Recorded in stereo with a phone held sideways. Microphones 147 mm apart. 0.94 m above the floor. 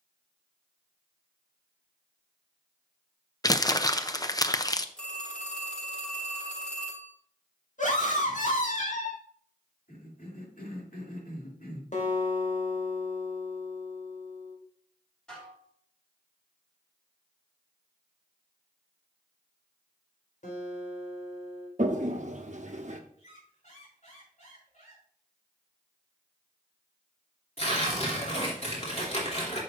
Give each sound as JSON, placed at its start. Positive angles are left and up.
{"t": 3.4, "sound": "crumpling", "side_deg": 25, "distance_m": 0.5}
{"t": 5.0, "sound": "a phone ringing", "side_deg": 5, "distance_m": 3.0}
{"t": 7.8, "sound": "a scream", "side_deg": 60, "distance_m": 2.5}
{"t": 9.9, "sound": "a cough", "side_deg": 75, "distance_m": 3.0}
{"t": 11.9, "sound": "a guitar", "side_deg": 55, "distance_m": 1.8}
{"t": 15.3, "sound": "dishes clattering", "side_deg": 5, "distance_m": 2.5}
{"t": 20.4, "sound": "a guitar", "side_deg": 60, "distance_m": 4.0}
{"t": 21.8, "sound": "a toilet flushing", "side_deg": -55, "distance_m": 0.9}
{"t": 23.2, "sound": "a squeak", "side_deg": 55, "distance_m": 5.5}
{"t": 27.6, "sound": "tearing paper", "side_deg": 45, "distance_m": 3.0}